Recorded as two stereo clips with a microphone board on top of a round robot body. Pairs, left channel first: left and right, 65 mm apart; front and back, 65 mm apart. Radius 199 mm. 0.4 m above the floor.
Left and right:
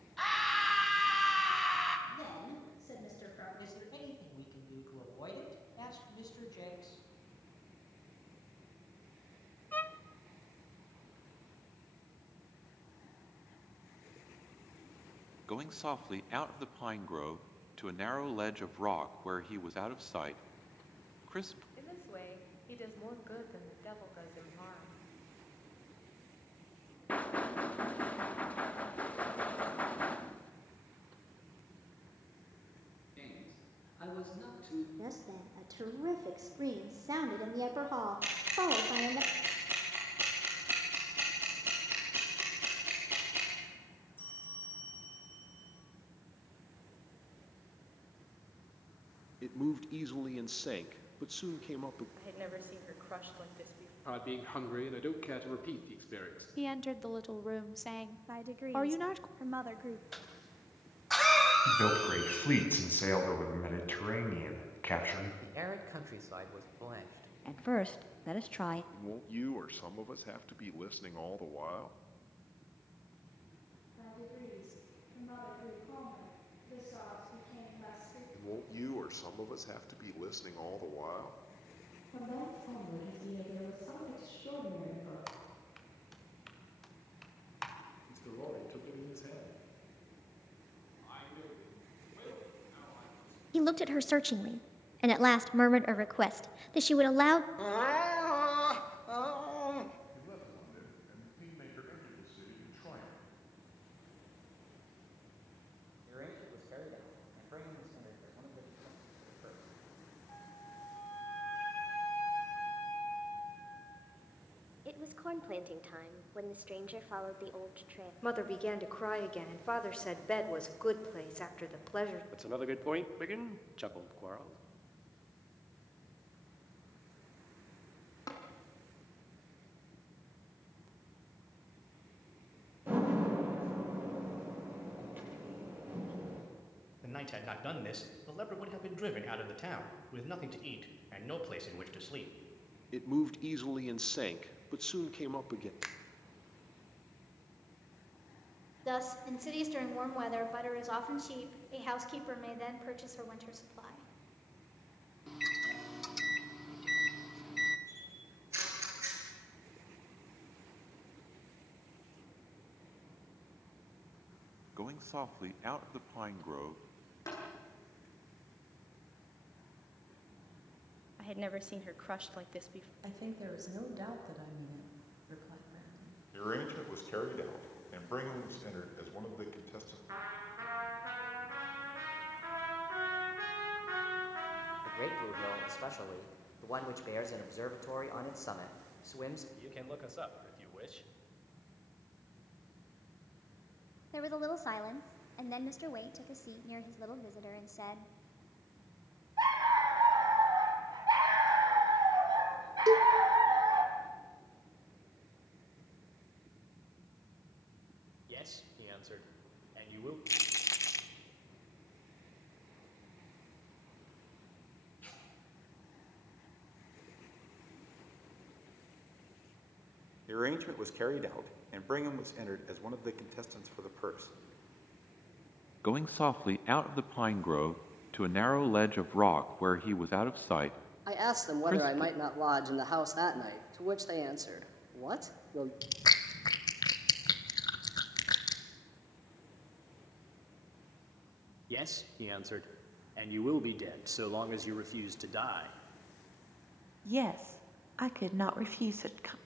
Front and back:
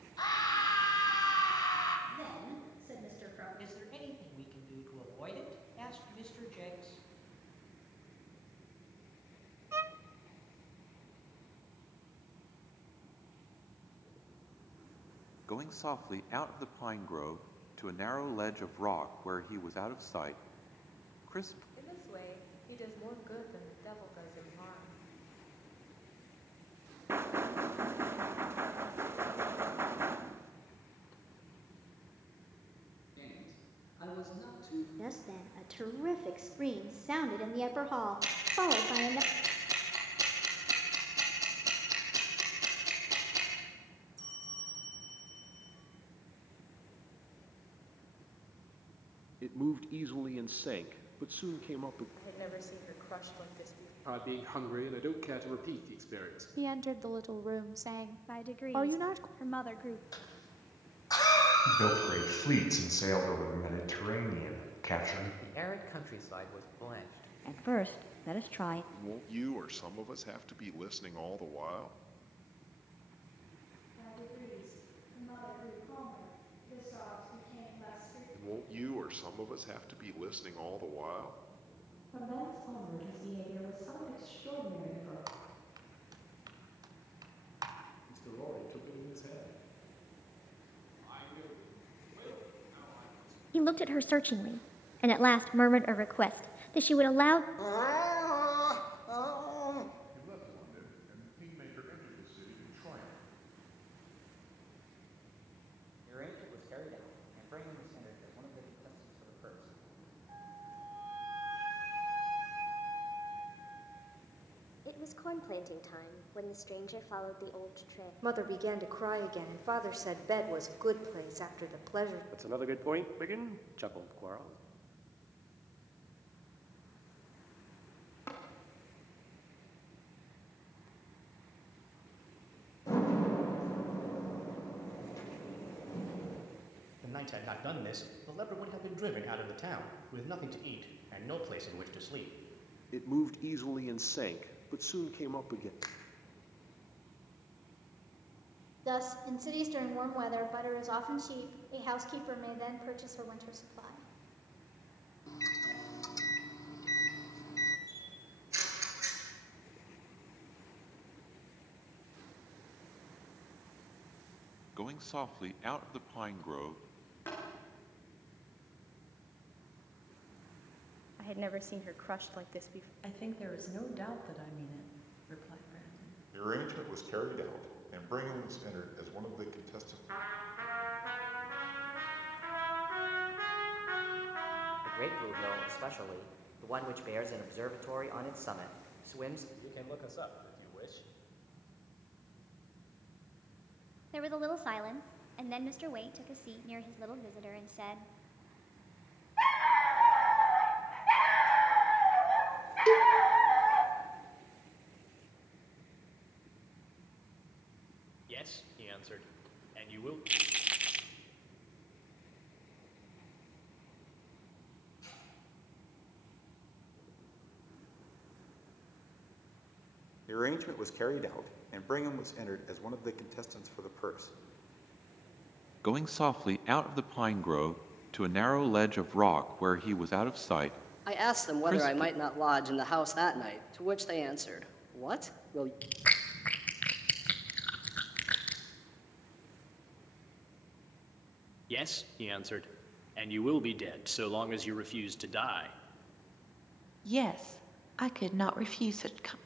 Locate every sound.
0.2 s a scream: straight ahead, 5 m
2.1 s a woman speaking: 120° left, 8.5 m
3.6 s a man speaking: 75° left, 5 m
9.7 s a violin: 145° left, 0.7 m
15.5 s a man speaking: 10° right, 1.3 m
21.8 s a woman speaking: 35° left, 3.5 m
27.1 s knocking: 150° left, 1.4 m
33.2 s a man speaking: 20° left, 9.5 m
35.0 s a woman speaking: 105° right, 2.0 m
38.2 s ticking: 150° right, 4.5 m
44.2 s a bell: 150° left, 5.5 m
49.4 s a man speaking: 175° left, 1.2 m
52.2 s a woman speaking: 30° right, 3.5 m
54.0 s a man speaking: 150° left, 2 m
56.6 s a woman speaking: 175° left, 1.2 m
58.3 s a woman speaking: 55° right, 1.6 m
60.1 s a cough: 5° left, 4 m
61.6 s a man speaking: 30° left, 4.5 m
65.4 s a man speaking: 45° right, 2 m
67.5 s a woman speaking: 30° left, 1.1 m
68.9 s a man speaking: 75° left, 1.3 m
74.0 s a woman speaking: 55° left, 8.5 m
78.3 s a man speaking: 110° left, 2 m
82.1 s a woman speaking: 80° left, 6.5 m
85.3 s typing on a keyboard: 175° left, 2.5 m
88.1 s a man speaking: 40° left, 5.5 m
91.0 s a man speaking: 145° left, 6 m
93.5 s a woman speaking: 5° left, 1.2 m
97.6 s crying: 20° left, 1.8 m
100.1 s a man speaking: 135° left, 4 m
106.1 s a man speaking: 130° right, 3.5 m
110.3 s a flute: 140° left, 5.5 m
114.8 s a woman speaking: 25° right, 1.7 m
118.2 s a woman speaking: 165° left, 2 m
122.3 s a man speaking: 170° right, 1.7 m
128.3 s tapping: 55° left, 3 m
132.9 s a door slam: 30° right, 9 m
137.0 s a man speaking: 170° left, 3.5 m
142.9 s a man speaking: 15° left, 1.4 m
145.8 s a finger snap: 5° right, 1.6 m
148.8 s a woman speaking: 175° right, 2.5 m
155.3 s a microwave: 5° right, 1.6 m
157.9 s a camera shutter: 140° right, 5 m
164.8 s a man speaking: 80° right, 1.2 m
167.3 s tapping: 55° left, 9.5 m
171.2 s a woman speaking: 160° right, 1.3 m
173.0 s a woman speaking: 70° right, 4.5 m
176.3 s a man speaking: 145° left, 3.5 m
180.1 s a trumpet: 135° right, 5.5 m
184.8 s a man speaking: 125° left, 2 m
189.6 s a man speaking: 10° right, 3 m
194.1 s a woman speaking: 110° left, 1.5 m
199.4 s a dog barking: 80° right, 2.5 m
202.9 s a cowbell: 80° right, 1.9 m
208.3 s a man speaking: 75° right, 2.5 m
210.3 s keys jangling: 115° left, 1.2 m
215.0 s tearing paper: 25° left, 9 m
220.3 s a man speaking: 40° right, 1.7 m
225.8 s a man speaking: 80° left, 0.8 m
231.1 s a man speaking: 85° right, 1.3 m
235.8 s chewing: 70° left, 0.6 m
241.7 s a man speaking: 95° right, 1.2 m
247.1 s a woman speaking: 75° right, 1.5 m